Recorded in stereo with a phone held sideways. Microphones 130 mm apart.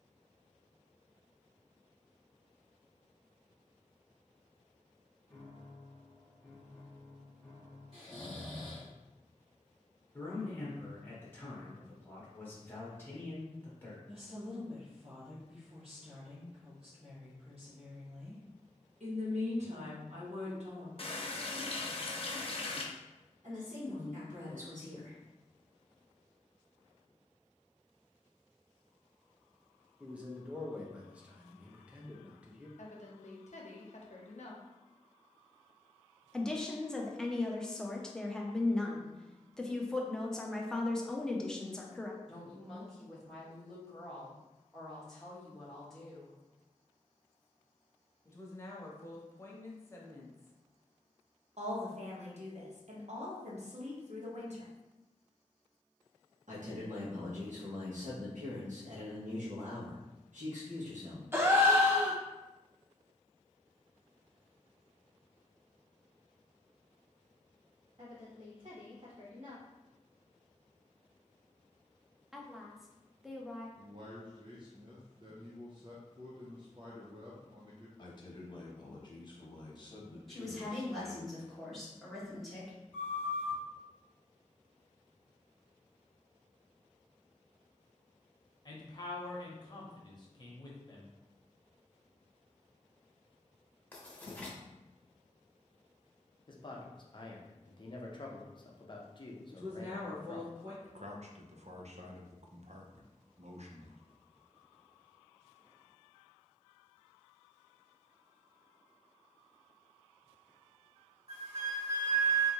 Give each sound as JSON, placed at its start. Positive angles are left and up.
{"t": 5.3, "sound": "a piano", "side_deg": 10, "distance_m": 1.3}
{"t": 7.9, "sound": "snoring", "side_deg": -50, "distance_m": 1.5}
{"t": 10.1, "sound": "a man speaking", "side_deg": 20, "distance_m": 0.9}
{"t": 14.1, "sound": "a woman speaking", "side_deg": -45, "distance_m": 0.9}
{"t": 19.0, "sound": "a woman speaking", "side_deg": -60, "distance_m": 1.3}
{"t": 21.0, "sound": "a running tap", "side_deg": 45, "distance_m": 0.5}
{"t": 23.4, "sound": "a woman speaking", "side_deg": -65, "distance_m": 1.4}
{"t": 30.0, "sound": "a man speaking", "side_deg": -10, "distance_m": 0.6}
{"t": 32.8, "sound": "a woman speaking", "side_deg": 65, "distance_m": 0.8}
{"t": 36.3, "sound": "a woman speaking", "side_deg": 5, "distance_m": 0.6}
{"t": 42.2, "sound": "a woman speaking", "side_deg": 0, "distance_m": 1.7}
{"t": 48.2, "sound": "a woman speaking", "side_deg": 20, "distance_m": 0.8}
{"t": 51.6, "sound": "a woman speaking", "side_deg": -60, "distance_m": 0.9}
{"t": 56.5, "sound": "a man speaking", "side_deg": -70, "distance_m": 1.0}
{"t": 61.3, "sound": "a gasp", "side_deg": -20, "distance_m": 0.6}
{"t": 68.0, "sound": "a woman speaking", "side_deg": -45, "distance_m": 1.2}
{"t": 72.3, "sound": "a woman speaking", "side_deg": 0, "distance_m": 0.6}
{"t": 73.8, "sound": "a man speaking", "side_deg": -40, "distance_m": 0.6}
{"t": 78.0, "sound": "a man speaking", "side_deg": 35, "distance_m": 0.9}
{"t": 80.3, "sound": "a woman speaking", "side_deg": 0, "distance_m": 1.5}
{"t": 82.9, "sound": "a flute", "side_deg": 10, "distance_m": 1.0}
{"t": 88.7, "sound": "a man speaking", "side_deg": 35, "distance_m": 0.9}
{"t": 93.9, "sound": "writing", "side_deg": 10, "distance_m": 0.9}
{"t": 96.5, "sound": "a man speaking", "side_deg": 35, "distance_m": 0.6}
{"t": 99.5, "sound": "a woman speaking", "side_deg": -30, "distance_m": 1.6}
{"t": 100.8, "sound": "a man speaking", "side_deg": -60, "distance_m": 0.5}
{"t": 111.3, "sound": "a flute", "side_deg": -55, "distance_m": 1.1}